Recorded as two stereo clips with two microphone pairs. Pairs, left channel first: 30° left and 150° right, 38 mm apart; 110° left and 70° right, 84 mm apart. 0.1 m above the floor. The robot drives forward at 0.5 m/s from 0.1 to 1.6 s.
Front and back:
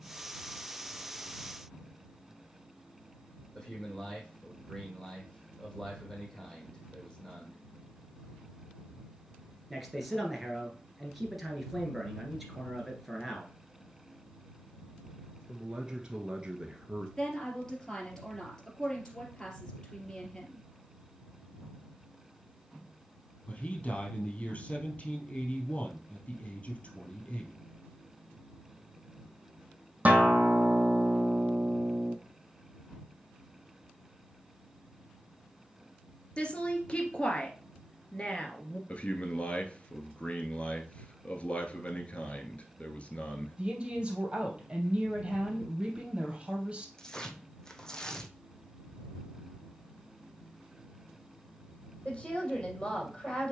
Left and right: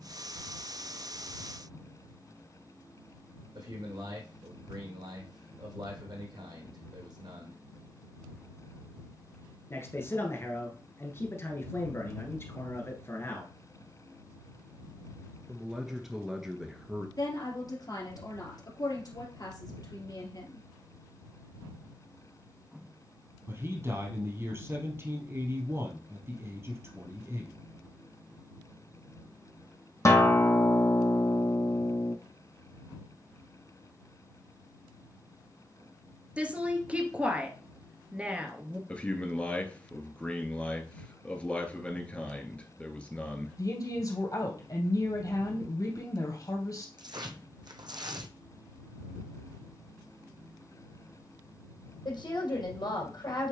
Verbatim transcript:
Of human life, of green life, of life of any kind, there was none. Next they sit on the harrow and keep a tiny flame burning on each corner of it for an hour. From ledger to ledger they heard. Then I will decline it or not, according to what passes between me and him. But he died in the year seventeen eighty-one at the age of twenty-eight. Cicely, keep quiet. Now. Of human life, of green life, of life of any kind, there was none. The Indians were out and near at hand, reaping their harvest. The children and mob crowded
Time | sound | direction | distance
3.5 | a man speaking | 50° right | 4 m
9.7 | a man speaking | 125° left | 1.7 m
15.5 | a man speaking | 150° right | 1.1 m
17.2 | a woman speaking | 100° left | 2.5 m
23.5 | a man speaking | 20° right | 2.5 m
30.1 | a guitar | 160° left | 1.2 m
36.4 | a woman speaking | 5° right | 1.5 m
38.9 | a man speaking | 45° left | 1.4 m
43.6 | a woman speaking | 150° left | 2.5 m
47.0 | tearing paper | 40° right | 0.8 m
52.0 | a woman speaking | 100° left | 3.5 m